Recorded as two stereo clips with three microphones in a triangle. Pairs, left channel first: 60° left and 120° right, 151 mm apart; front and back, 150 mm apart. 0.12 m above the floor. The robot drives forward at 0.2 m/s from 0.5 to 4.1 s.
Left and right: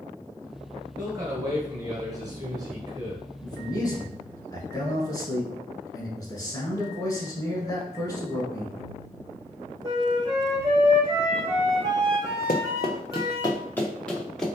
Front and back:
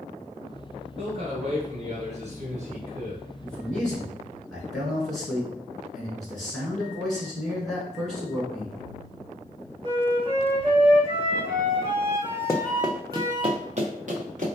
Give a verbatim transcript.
Bill got away from the others as soon as he could. From music, I fell off asleep, and it was the sound of voices near that first that woke me.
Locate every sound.
1.0 s a man speaking: 175° right, 1.4 m
3.4 s a man speaking: 75° left, 1.2 m; by 8.7 s 85° left, 1.2 m
9.8 s a flute: 160° right, 1.5 m
12.5 s running footsteps: 75° left, 0.6 m; by 14.4 s 150° left, 1.3 m